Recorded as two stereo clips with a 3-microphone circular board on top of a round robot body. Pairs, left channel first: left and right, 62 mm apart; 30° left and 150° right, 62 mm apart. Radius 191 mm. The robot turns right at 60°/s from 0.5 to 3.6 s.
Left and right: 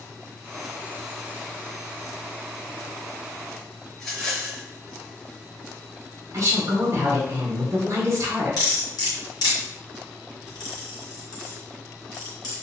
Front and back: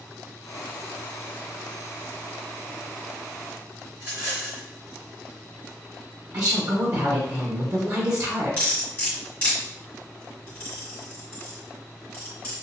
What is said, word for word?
I shall go about it then with the lightest heart.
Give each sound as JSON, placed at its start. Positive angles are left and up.
{"t": 3.9, "sound": "a rattle", "azimuth_deg": 170, "distance_m": 1.9}
{"t": 6.3, "sound": "a woman speaking", "azimuth_deg": -130, "distance_m": 1.6}
{"t": 8.6, "sound": "cutlery clinking", "azimuth_deg": 100, "distance_m": 1.4}